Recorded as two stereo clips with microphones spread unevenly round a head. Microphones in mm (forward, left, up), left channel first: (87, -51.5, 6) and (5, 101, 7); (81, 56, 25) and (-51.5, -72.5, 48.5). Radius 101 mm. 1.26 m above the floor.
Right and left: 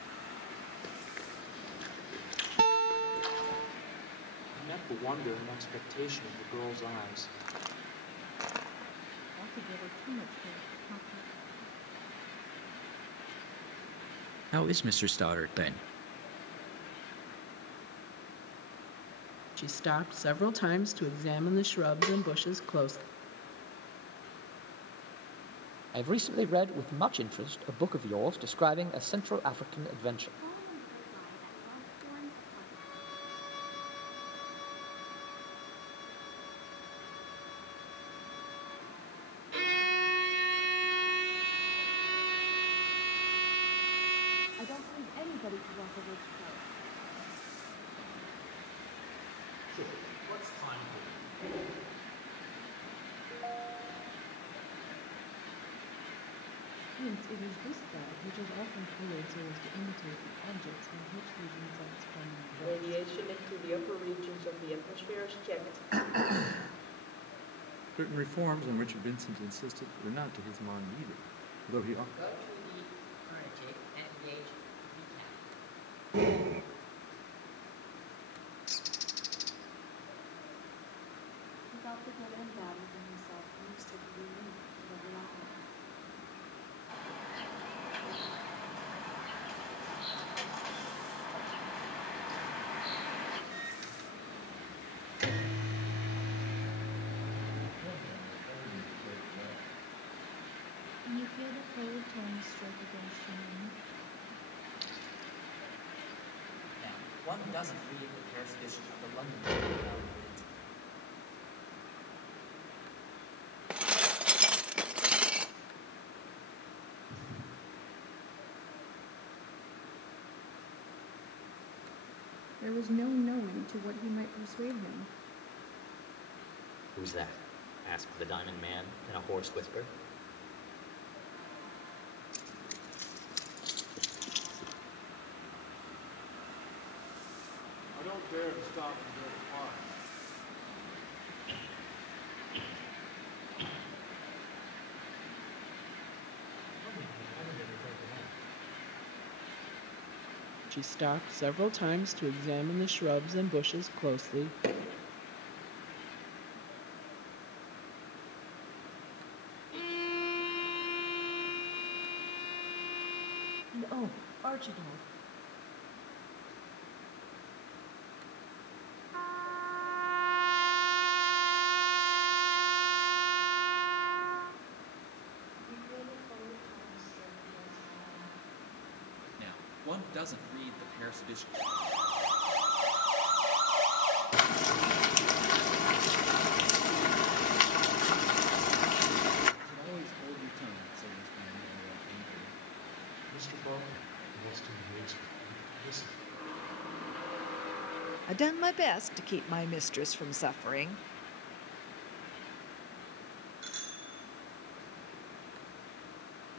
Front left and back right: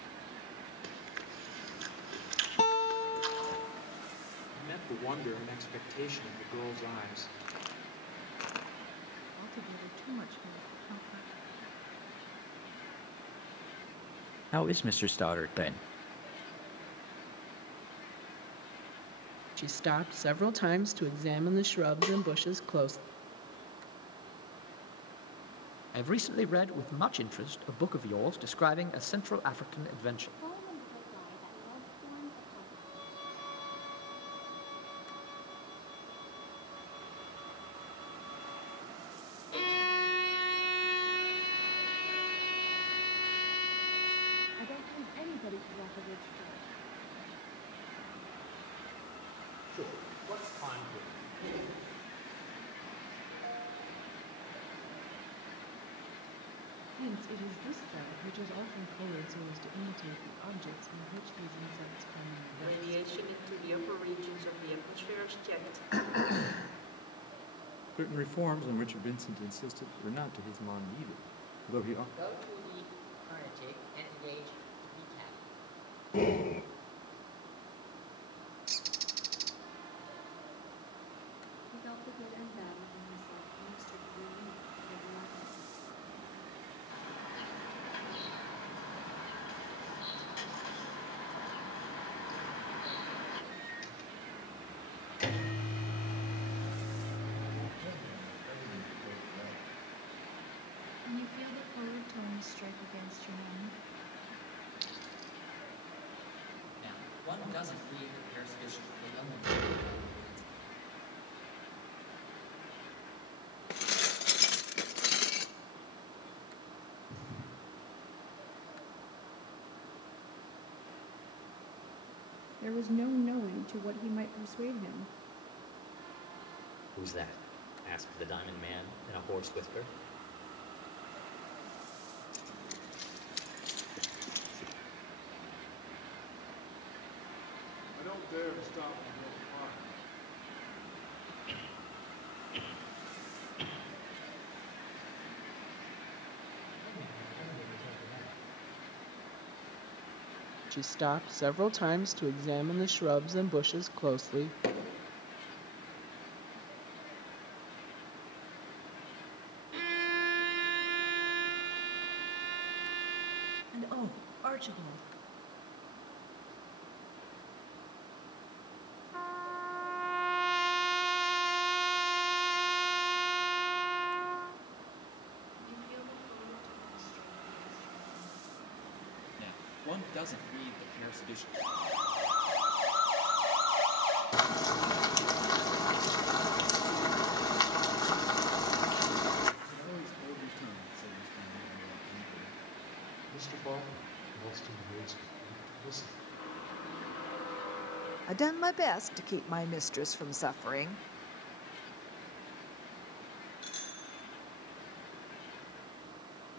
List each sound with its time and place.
0.8 s chewing: 155° right, 3.5 m
2.6 s a guitar: 100° left, 1.7 m
4.5 s a man speaking: 5° left, 3.5 m
7.4 s a crack: 50° left, 1.3 m
9.4 s a woman speaking: 165° right, 1.6 m
14.5 s a man speaking: 120° left, 0.5 m
19.6 s a woman speaking: 95° right, 0.7 m
22.0 s a snare drum: 105° left, 3.5 m
25.9 s a man speaking: 55° left, 0.7 m
30.4 s a woman speaking: 110° left, 3 m
32.7 s a violin: 30° left, 7.5 m
39.5 s a violin: 115° left, 2.5 m
44.6 s a woman speaking: 5° left, 2.0 m
49.7 s a man speaking: 145° left, 3.5 m
51.4 s breathing: 155° right, 1.4 m
53.3 s a ringtone: 20° left, 2.5 m
57.0 s a woman speaking: 120° right, 1.5 m
62.6 s a woman speaking: 145° right, 3 m
65.9 s throat clearing: 85° left, 3.5 m
68.0 s a man speaking: 90° left, 1.2 m
72.2 s a man speaking: 155° left, 5 m
76.1 s breathing: 95° left, 0.9 m
78.7 s a bird: 95° right, 0.7 m
81.7 s a woman speaking: 10° left, 4 m
86.9 s a bird: 30° left, 7 m
93.5 s a microwave: 95° left, 3.5 m
97.8 s a man speaking: 165° left, 8 m
101.0 s a woman speaking: 175° right, 1.8 m
104.8 s a clink: 175° right, 4.5 m
106.8 s a man speaking: 15° left, 6 m
109.4 s an explosion: 155° right, 2 m
113.7 s dishes clattering: 40° left, 0.5 m
117.1 s a thud: 150° left, 3.5 m
122.6 s a woman speaking: 170° left, 1.3 m
127.0 s a man speaking: straight ahead, 3.5 m
132.3 s running footsteps: 25° left, 3.5 m; by 134.8 s 70° right, 1.7 m
137.9 s a man speaking: 20° left, 4.5 m
141.5 s a whoosh: 135° left, 9 m
146.8 s a man speaking: 15° left, 9.5 m
150.7 s a woman speaking: 155° left, 0.6 m
154.6 s hammering: 85° left, 4 m
159.7 s a violin: 125° right, 0.8 m
163.7 s a woman speaking: 170° right, 1.5 m
169.1 s a trumpet: 135° left, 0.6 m
175.6 s a woman speaking: 165° right, 4.5 m
179.4 s a man speaking: 95° left, 2.5 m
181.5 s a siren: 65° left, 3.5 m; by 184.2 s 75° left, 6 m
184.3 s frying: 30° right, 1.2 m
189.6 s a man speaking: 70° left, 1.7 m
193.3 s a man speaking: 115° left, 3.5 m
196.2 s a squeak: 30° left, 9 m
198.3 s a woman speaking: 20° right, 0.6 m
203.6 s a bicycle bell: 110° left, 5.5 m